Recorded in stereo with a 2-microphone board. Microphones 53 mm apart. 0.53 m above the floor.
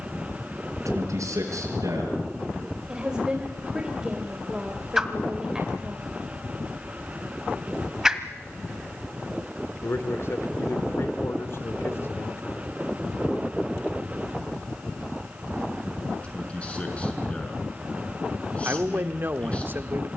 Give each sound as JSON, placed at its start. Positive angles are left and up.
{"t": 0.8, "sound": "a man speaking", "side_deg": -85, "distance_m": 7.5}
{"t": 2.9, "sound": "a woman speaking", "side_deg": -15, "distance_m": 2.5}
{"t": 5.0, "sound": "a whoosh", "side_deg": -10, "distance_m": 1.4}
{"t": 9.8, "sound": "a man speaking", "side_deg": 50, "distance_m": 2.0}
{"t": 16.2, "sound": "a man speaking", "side_deg": 25, "distance_m": 6.0}
{"t": 18.6, "sound": "a man speaking", "side_deg": -40, "distance_m": 1.3}